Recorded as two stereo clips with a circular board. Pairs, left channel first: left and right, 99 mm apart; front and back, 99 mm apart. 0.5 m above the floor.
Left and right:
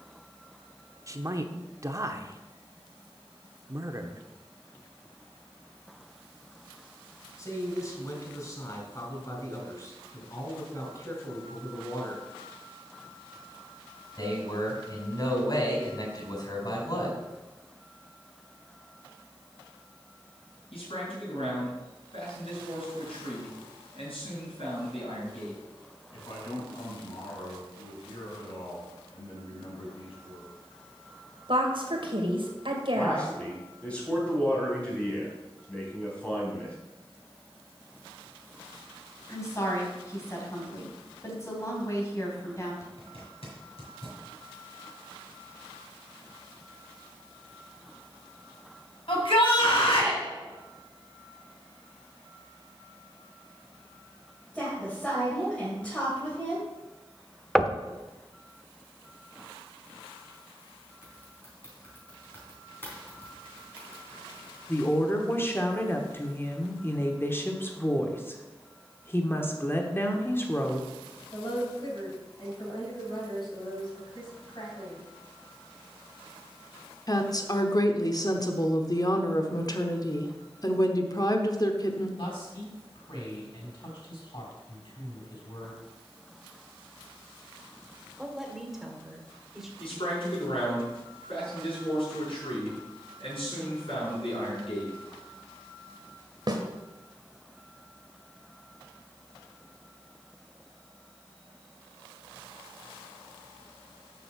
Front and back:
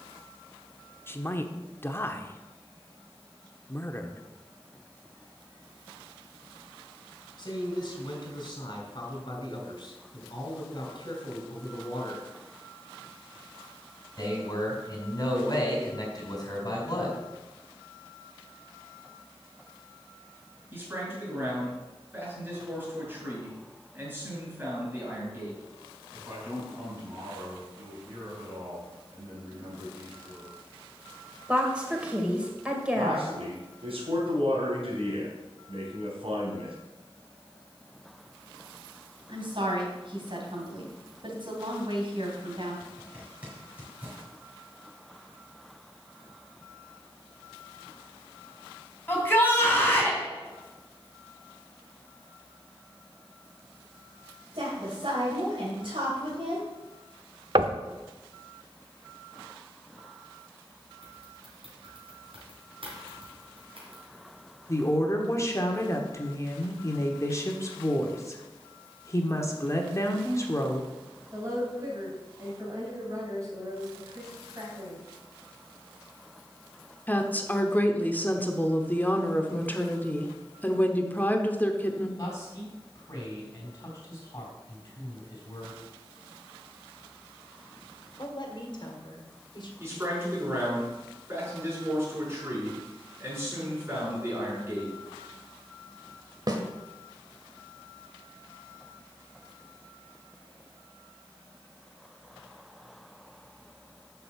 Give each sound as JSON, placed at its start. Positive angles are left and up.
{"t": 1.1, "sound": "a man speaking", "azimuth_deg": -55, "distance_m": 0.9}
{"t": 7.4, "sound": "a man speaking", "azimuth_deg": 40, "distance_m": 3.0}
{"t": 14.2, "sound": "a man speaking", "azimuth_deg": 50, "distance_m": 4.0}
{"t": 20.7, "sound": "a man speaking", "azimuth_deg": 115, "distance_m": 5.0}
{"t": 26.1, "sound": "a man speaking", "azimuth_deg": 125, "distance_m": 5.0}
{"t": 31.5, "sound": "a woman speaking", "azimuth_deg": -105, "distance_m": 2.0}
{"t": 33.0, "sound": "a man speaking", "azimuth_deg": 170, "distance_m": 3.5}
{"t": 39.3, "sound": "a woman speaking", "azimuth_deg": 150, "distance_m": 2.5}
{"t": 43.0, "sound": "a zipper", "azimuth_deg": 105, "distance_m": 4.5}
{"t": 49.1, "sound": "a shout", "azimuth_deg": 70, "distance_m": 3.5}
{"t": 54.5, "sound": "a woman speaking", "azimuth_deg": 165, "distance_m": 2.5}
{"t": 57.5, "sound": "knocking", "azimuth_deg": 180, "distance_m": 0.7}
{"t": 61.0, "sound": "typing on a keyboard", "azimuth_deg": 160, "distance_m": 3.5}
{"t": 64.7, "sound": "a woman speaking", "azimuth_deg": 40, "distance_m": 1.4}
{"t": 71.3, "sound": "a woman speaking", "azimuth_deg": 125, "distance_m": 4.0}
{"t": 77.1, "sound": "a woman speaking", "azimuth_deg": 65, "distance_m": 0.9}
{"t": 82.2, "sound": "a man speaking", "azimuth_deg": 60, "distance_m": 4.0}
{"t": 88.2, "sound": "a woman speaking", "azimuth_deg": -5, "distance_m": 1.8}
{"t": 89.8, "sound": "a man speaking", "azimuth_deg": 115, "distance_m": 5.0}
{"t": 96.5, "sound": "a snare drum", "azimuth_deg": -135, "distance_m": 1.3}